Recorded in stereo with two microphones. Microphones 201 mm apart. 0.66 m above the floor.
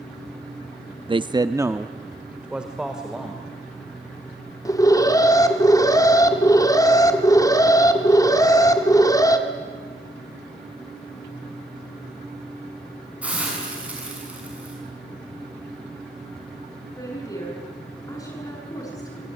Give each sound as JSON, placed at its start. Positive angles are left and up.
{"t": 1.1, "sound": "a man speaking", "side_deg": -25, "distance_m": 0.5}
{"t": 4.7, "sound": "an alarm", "side_deg": 15, "distance_m": 1.8}
{"t": 13.2, "sound": "a hiss", "side_deg": -5, "distance_m": 8.0}
{"t": 17.0, "sound": "a woman speaking", "side_deg": 15, "distance_m": 9.0}